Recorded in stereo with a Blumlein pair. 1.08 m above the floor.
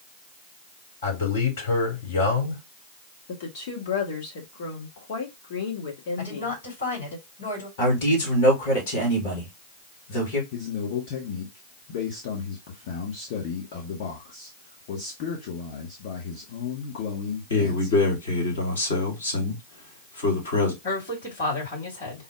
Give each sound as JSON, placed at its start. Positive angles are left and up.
{"t": 1.0, "sound": "a man speaking", "azimuth_deg": 60, "distance_m": 3.5}
{"t": 3.3, "sound": "a woman speaking", "azimuth_deg": 55, "distance_m": 1.4}
{"t": 6.2, "sound": "a woman speaking", "azimuth_deg": 60, "distance_m": 4.5}
{"t": 7.8, "sound": "a man speaking", "azimuth_deg": 50, "distance_m": 2.0}
{"t": 10.5, "sound": "a man speaking", "azimuth_deg": 50, "distance_m": 1.2}
{"t": 17.5, "sound": "a man speaking", "azimuth_deg": 70, "distance_m": 2.5}
{"t": 20.8, "sound": "a woman speaking", "azimuth_deg": 55, "distance_m": 3.0}